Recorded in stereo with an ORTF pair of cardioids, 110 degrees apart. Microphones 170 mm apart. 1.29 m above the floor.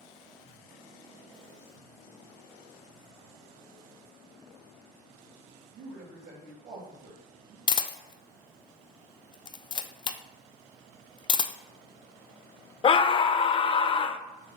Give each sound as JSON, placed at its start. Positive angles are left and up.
{"t": 5.7, "sound": "a man speaking", "azimuth_deg": -70, "distance_m": 3.0}
{"t": 7.7, "sound": "a camera shutter", "azimuth_deg": 25, "distance_m": 0.5}
{"t": 12.8, "sound": "a scream", "azimuth_deg": 30, "distance_m": 0.6}